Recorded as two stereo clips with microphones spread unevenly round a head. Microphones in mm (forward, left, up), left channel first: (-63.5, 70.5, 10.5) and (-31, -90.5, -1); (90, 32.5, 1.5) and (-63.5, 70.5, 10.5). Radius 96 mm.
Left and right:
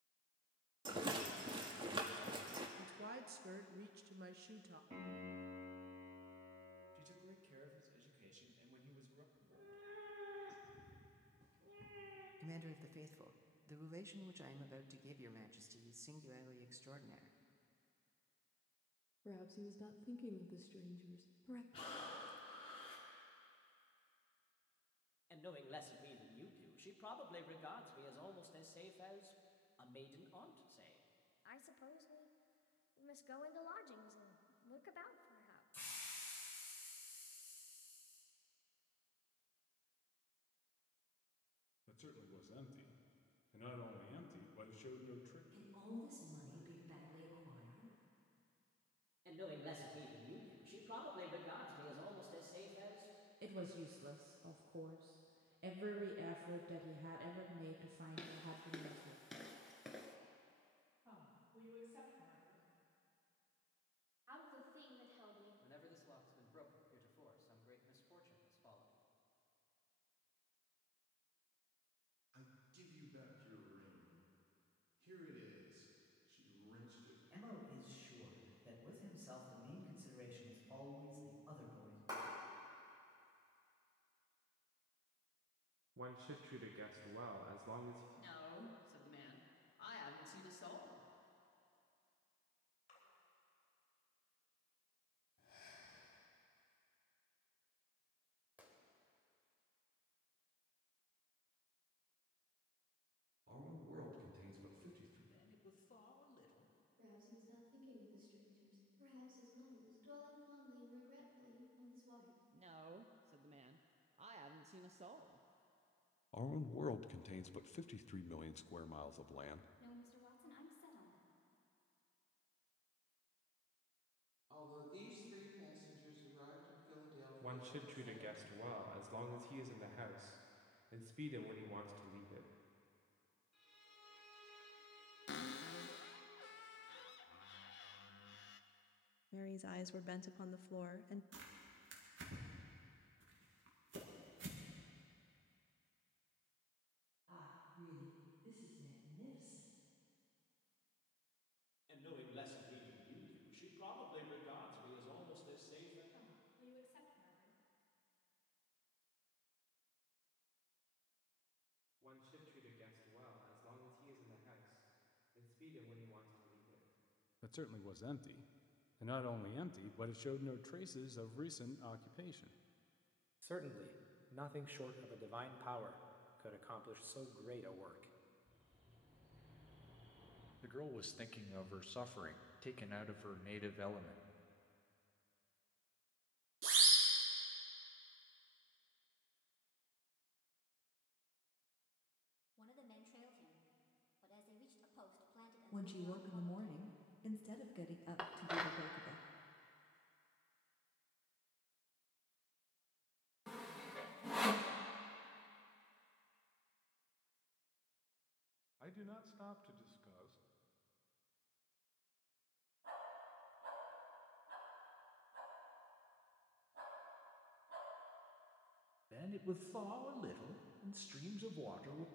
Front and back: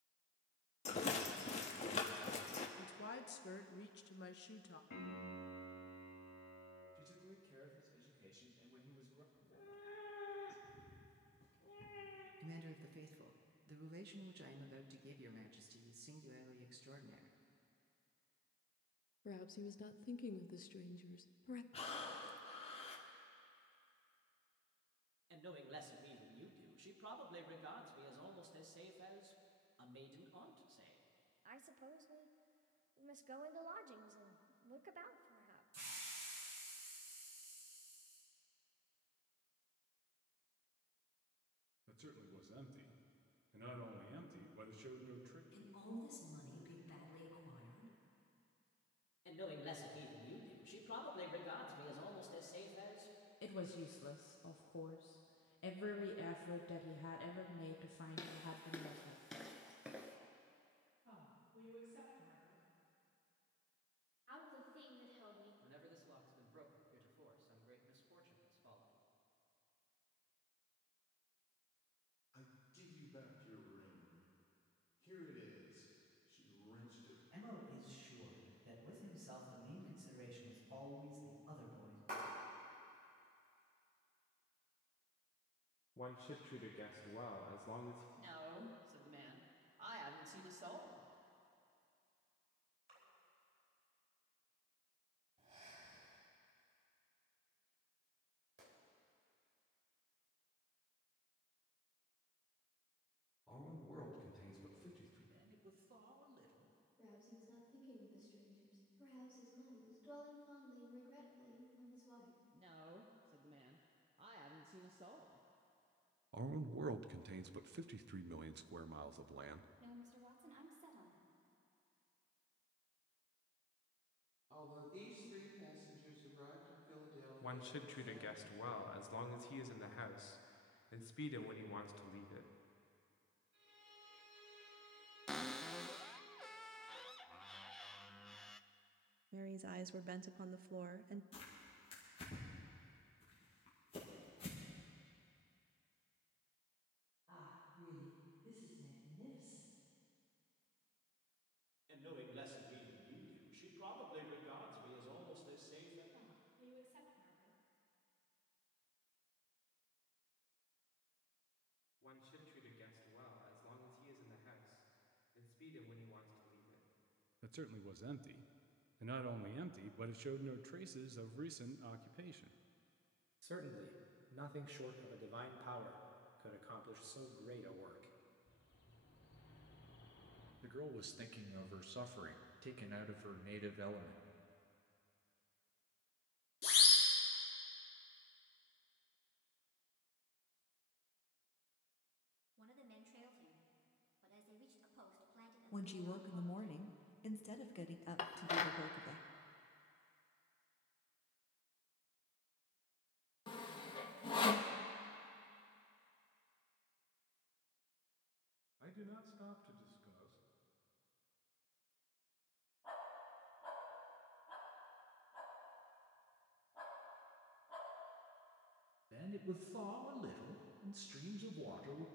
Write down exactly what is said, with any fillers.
Its wide skirt reached to my shoe top. She took great care of his education, and when he was grown. Commander of the Faithful, the relation which I am about to give your Majesty is singularly extraordinary. Perhaps he was not thinking of the strangers. Perhaps. And knowing less of me than you do, she probably regards me as almost as safe as a maiden aunt, say. I suppose we, we must go into lodgings and look about for a house. That certainly was empty. And not only empty, but it showed no trick. Can all this money be badly acquired? And knowing less of me than you do, she probably regards me as almost as safe as... It was useless, of course. Every effort that he had ever made to find her had been useless. Come, will you accept my offer? Out of the thing that held me. Whenever this lock has been broken heretofore, some great misfortune has followed. I give you back your ring. Here it is. She wrenched it. Emerald is sure that with himself the main consideration is always the other boys. One should treat a guest well as long as... No, said the man. I haven't seen a soul. Our own world contains but fifty-three men. It was far or little. Perhaps he was not thinking of the strangers. Perhaps his mind was dwelling fondly and regretfully on his wife. No, said the man. I haven't seen a soul. Our own world contains but fifty-three million square miles of land. No, Mister Watson, I'm set on that. Although these three passengers arrived in Philadelphia... One should treat a guest well as long as he is in the house, and speed it when he wants to leave it. Mary's eyes were bent upon the floor, and... Ah, really, this is magnificent. And knowing less of me than you do, she probably regards me as almost as safe as... Oh, will you accept Margaret? One should treat a guest well as long as he is in the house, and speed him when he wants to leave it. That certainly was empty. And not only empty, but it showed no traces of recent occupation. Certainly, nothing short of a divine power could accomplish so great a work. The girl was thinking of her suffering, taken out of her native element. One of the men trailed him, but as they reached a post planted... When she woke in the morning, instead of getting up to do the work of it. I do not stop to discuss. Then it would thaw a little, and streams of water would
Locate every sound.
0.8 s a rattle: 25° right, 1.0 m
2.8 s a woman speaking: 40° right, 1.0 m
4.9 s a piano: 20° right, 3.5 m
7.0 s a man speaking: 120° right, 2 m
9.3 s a cat meowing: 45° right, 2 m
12.4 s a man speaking: 155° right, 1.2 m
19.2 s a woman speaking: 20° left, 0.6 m
21.7 s breathing: 35° left, 1.5 m
25.3 s a man speaking: straight behind, 1.8 m
31.4 s a woman speaking: 125° left, 0.9 m
35.7 s a hiss: straight behind, 6 m
41.9 s a man speaking: 150° left, 1.7 m
45.5 s a woman speaking: 15° right, 4 m
49.2 s a man speaking: 30° right, 2.5 m
53.4 s a woman speaking: 35° right, 0.8 m
58.2 s footsteps: 35° left, 1.6 m; by 60.2 s 170° right, 1.5 m
61.0 s a woman speaking: 155° right, 5 m
64.3 s a woman speaking: 150° right, 4.5 m
65.6 s a man speaking: 170° left, 3 m
72.3 s a man speaking: 90° right, 5.5 m
77.3 s a man speaking: 155° right, 6 m
82.1 s a clap: 145° right, 6.5 m
86.0 s a man speaking: 70° right, 0.9 m
88.1 s a man speaking: 125° left, 2.5 m
92.9 s a splash: 145° left, 5 m
95.4 s breathing: 125° left, 4 m
98.6 s a gunshot: 160° right, 3 m
103.5 s a man speaking: 105° right, 4.5 m
105.3 s a man speaking: 140° left, 2.5 m
107.0 s a woman speaking: 110° right, 6 m
112.5 s a man speaking: 130° right, 0.7 m
116.3 s a man speaking: 150° left, 0.7 m
119.8 s a woman speaking: 125° left, 2.5 m
124.5 s a woman speaking: 135° right, 5.5 m
127.4 s a man speaking: 20° right, 1.2 m
133.5 s a violin: 170° right, 5 m
135.3 s a cupboard door: 75° left, 0.6 m
139.3 s a woman speaking: 135° left, 0.6 m
141.3 s tearing paper: 75° right, 2 m
147.3 s a woman speaking: 125° right, 7.5 m
151.9 s a man speaking: 155° left, 5.5 m
156.1 s a woman speaking: 135° left, 5.5 m
162.0 s a man speaking: 20° right, 3.5 m
167.4 s a man speaking: 165° left, 0.6 m
173.4 s a man speaking: 155° right, 1.2 m
178.5 s a bird: 20° right, 3.5 m
180.6 s a man speaking: straight behind, 1.1 m
186.6 s a siren: 60° right, 2.5 m
192.6 s a woman speaking: 165° left, 2.5 m
195.7 s a woman speaking: 35° left, 1.0 m
198.2 s dishes clattering: 10° left, 0.7 m
203.5 s sawing: 15° left, 0.9 m
208.8 s a man speaking: 165° right, 1.5 m
212.8 s a dog barking: 95° right, 5 m
219.1 s a man speaking: 155° right, 1.2 m